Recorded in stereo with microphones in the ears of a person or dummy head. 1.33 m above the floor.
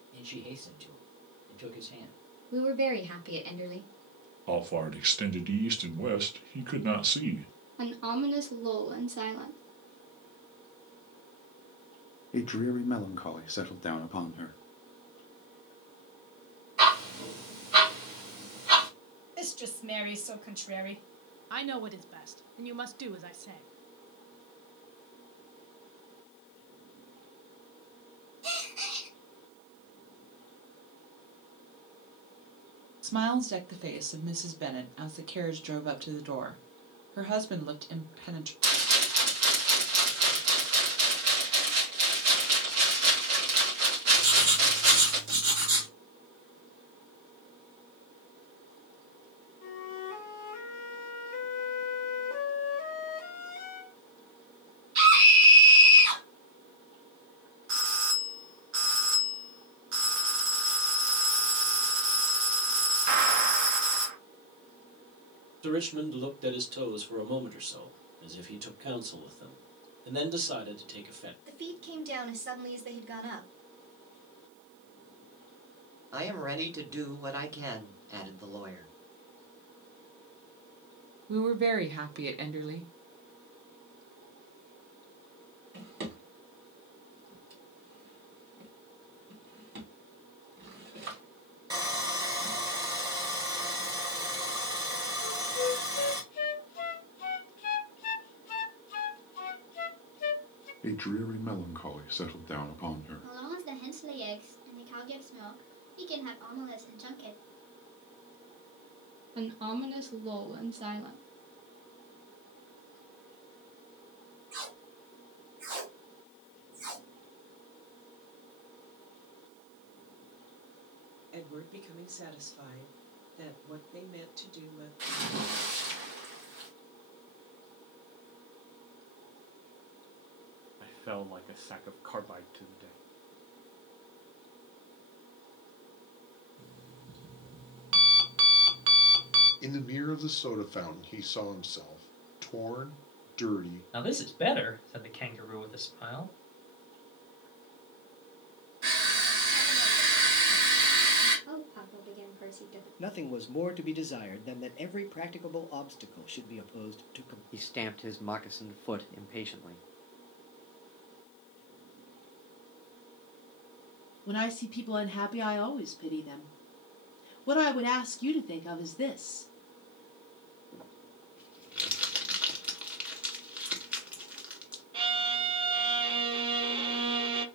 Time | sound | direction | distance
0.1 | a man speaking | 75° right (ahead or behind) | 1.8 m
2.5 | a woman speaking | 85° right | 2.0 m
4.5 | a man speaking | 50° right (ahead or behind) | 1.1 m
7.8 | a woman speaking | 85° right | 2 m
12.3 | a man speaking | 40° left (ahead or behind) | 0.6 m
16.8 | ticking | 45° right (ahead or behind) | 1.4 m
19.4 | a woman speaking | 35° right (ahead or behind) | 1.2 m
21.5 | a woman speaking | 70° right (ahead or behind) | 0.7 m
28.4 | a gasp | 65° right (ahead or behind) | 1.8 m
33.0 | a woman speaking | 60° right (ahead or behind) | 1.0 m
38.6 | a rattle | 80° right | 2 m
44.2 | writing | 60° right (ahead or behind) | 3 m
49.6 | a flute | 40° left (ahead or behind) | 0.6 m
55.0 | a scream | 75° right (ahead or behind) | 3 m
57.7 | a doorbell | 55° right (ahead or behind) | 1.3 m
63.1 | a gunshot | 50° right (ahead or behind) | 0.8 m
65.6 | a man speaking | 75° right (ahead or behind) | 1.8 m
71.5 | a woman speaking | 60° right (ahead or behind) | 1.7 m
76.1 | a man speaking | 15° right (ahead or behind) | 1.2 m
81.3 | a woman speaking | 50° right (ahead or behind) | 0.8 m
85.7 | a drawer | 65° right (ahead or behind) | 2.5 m
91.7 | sawing | 20° right (ahead or behind) | 0.9 m
95.2 | a flute | 40° left (ahead or behind) | 0.5 m
100.8 | a man speaking | 10° left (ahead or behind) | 1.0 m
103.2 | a woman speaking | 75° right (ahead or behind) | 1.7 m
109.3 | a woman speaking | 25° right (ahead or behind) | 0.8 m
114.5 | tape being pulled | 70° right (ahead or behind) | 3 m
121.3 | a woman speaking | 85° right | 2.5 m
125.0 | a splash | 70° right (ahead or behind) | 2 m
130.8 | a man speaking | 25° right (ahead or behind) | 0.5 m
136.6 | an alarm clock | 60° right (ahead or behind) | 0.9 m
139.6 | a man speaking | 20° left (ahead or behind) | 0.7 m
143.9 | a man speaking | 10° left (ahead or behind) | 1.6 m
148.8 | crushing | 55° right (ahead or behind) | 1.1 m
151.5 | a woman speaking | 85° right | 2 m
153.0 | a man speaking | 35° left (ahead or behind) | 0.5 m
157.5 | a man speaking | 15° left (ahead or behind) | 0.6 m
164.3 | a woman speaking | 45° left (ahead or behind) | 0.7 m
170.7 | crumpling | 5° right (ahead or behind) | 1.1 m
174.9 | a violin | 20° right (ahead or behind) | 0.5 m